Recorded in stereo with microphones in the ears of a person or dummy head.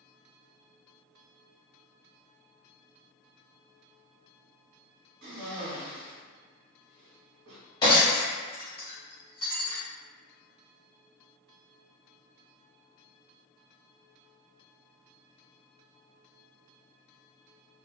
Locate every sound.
5.2 s a cough: 65° right (ahead or behind), 1.0 m
7.8 s breaking glass: 15° left (ahead or behind), 1.3 m